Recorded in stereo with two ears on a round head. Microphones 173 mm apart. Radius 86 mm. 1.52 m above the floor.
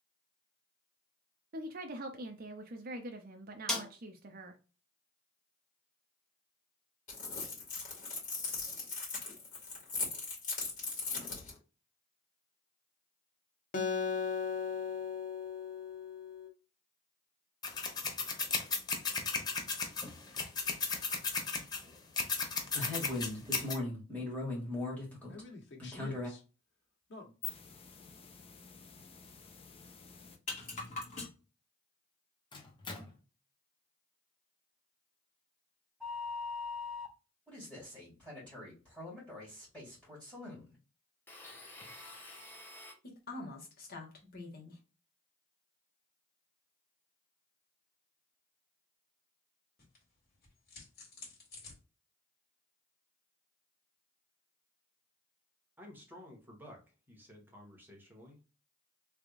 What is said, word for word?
So he tried to help Anthea, which was very good of him, but not much use to her. A headwind this morning made rowing more difficult. I really think she is. Not... What is this, a planetary parliament or a spaceport saloon? He almost stopped breathing. I'm strong for Buck, he said conversationally.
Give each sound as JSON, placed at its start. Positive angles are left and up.
{"t": 1.5, "sound": "a woman speaking", "side_deg": -50, "distance_m": 0.5}
{"t": 3.7, "sound": "a snare drum", "side_deg": 5, "distance_m": 1.2}
{"t": 7.1, "sound": "crumpling", "side_deg": 40, "distance_m": 2.5}
{"t": 13.7, "sound": "a guitar", "side_deg": 45, "distance_m": 0.7}
{"t": 17.6, "sound": "scissors", "side_deg": 20, "distance_m": 0.8}
{"t": 22.7, "sound": "a man speaking", "side_deg": 10, "distance_m": 2.0}
{"t": 25.3, "sound": "a man speaking", "side_deg": 65, "distance_m": 1.1}
{"t": 27.4, "sound": "a hiss", "side_deg": 30, "distance_m": 0.7}
{"t": 30.5, "sound": "a rattle", "side_deg": 40, "distance_m": 1.9}
{"t": 32.5, "sound": "a microwave", "side_deg": 25, "distance_m": 1.0}
{"t": 36.0, "sound": "a flute", "side_deg": -5, "distance_m": 0.8}
{"t": 37.5, "sound": "a man speaking", "side_deg": 5, "distance_m": 2.5}
{"t": 41.3, "sound": "a blender", "side_deg": 10, "distance_m": 0.8}
{"t": 43.0, "sound": "a woman speaking", "side_deg": 50, "distance_m": 1.7}
{"t": 49.8, "sound": "tearing paper", "side_deg": 50, "distance_m": 2.5}
{"t": 55.8, "sound": "a man speaking", "side_deg": -10, "distance_m": 1.4}